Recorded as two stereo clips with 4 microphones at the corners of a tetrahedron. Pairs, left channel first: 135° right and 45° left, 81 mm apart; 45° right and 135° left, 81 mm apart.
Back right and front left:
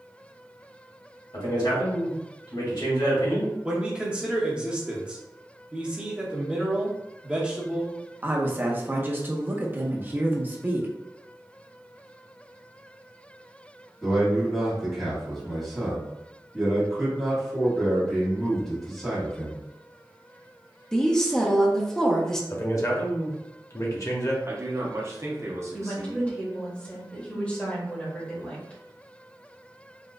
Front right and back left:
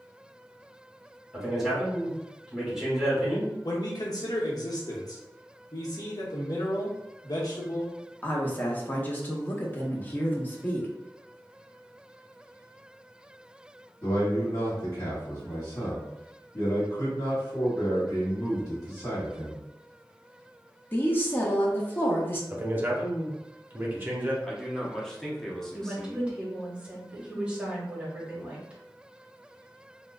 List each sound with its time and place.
1.3 s a man speaking: 145° right, 1.8 m
3.6 s a man speaking: 30° right, 0.9 m
8.2 s a woman speaking: straight ahead, 0.7 m
14.0 s a man speaking: 50° right, 1.6 m
20.9 s a woman speaking: 60° right, 0.7 m
22.5 s a man speaking: 170° right, 0.8 m
24.4 s a man speaking: 30° left, 0.8 m
25.7 s a woman speaking: 175° right, 1.1 m